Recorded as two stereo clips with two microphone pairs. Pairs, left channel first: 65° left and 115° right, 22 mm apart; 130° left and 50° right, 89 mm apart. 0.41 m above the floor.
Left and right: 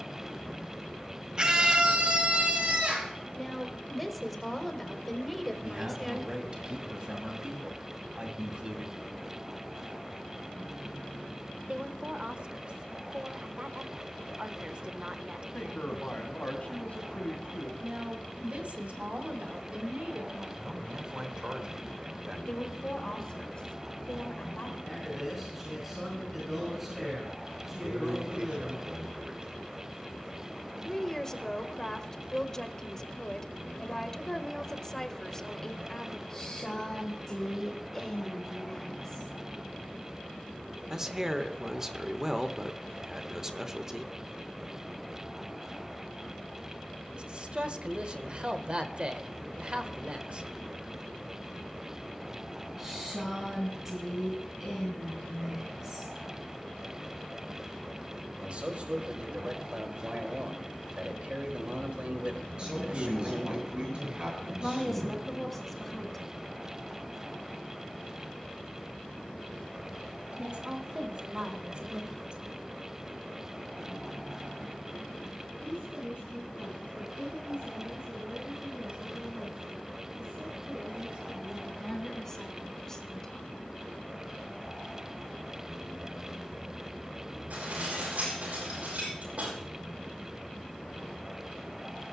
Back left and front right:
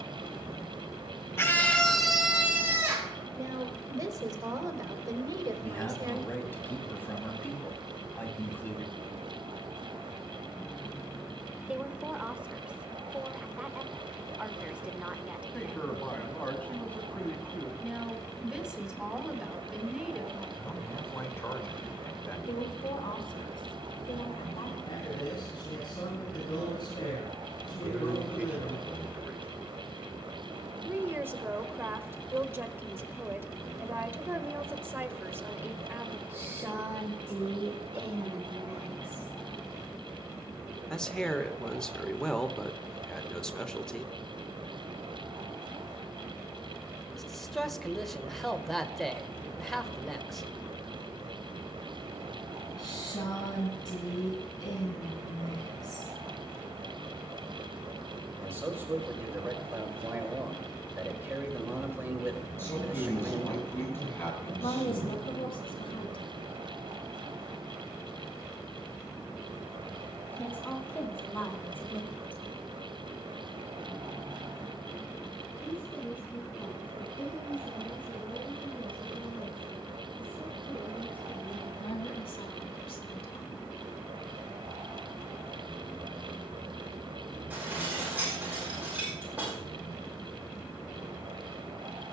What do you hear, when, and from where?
1.4 s a scream: 170° right, 2 m; by 3.1 s 105° right, 3 m
3.3 s a woman speaking: 20° right, 2 m
5.6 s a man speaking: 160° right, 2.5 m
11.7 s a woman speaking: 115° right, 1.0 m
15.5 s a man speaking: 60° left, 2.5 m
17.8 s a woman speaking: 130° right, 3 m
20.6 s a man speaking: 165° right, 3 m
22.5 s a woman speaking: 110° left, 3 m
24.8 s a man speaking: 165° left, 5 m
27.8 s a man speaking: 110° right, 1.7 m
30.9 s a woman speaking: 10° left, 1.2 m
36.3 s a woman speaking: 5° left, 1.7 m
40.9 s a man speaking: 160° right, 1.0 m
47.1 s a man speaking: 140° right, 1.1 m
52.8 s a woman speaking: 175° left, 9.5 m
58.4 s a man speaking: 110° right, 1.7 m
62.6 s a man speaking: 165° right, 8 m
64.6 s a woman speaking: 145° left, 3.5 m
70.3 s a woman speaking: 160° right, 3 m
75.6 s a woman speaking: 155° right, 7.5 m
81.8 s a woman speaking: 135° left, 3 m
87.5 s dishes clattering: 120° right, 9.5 m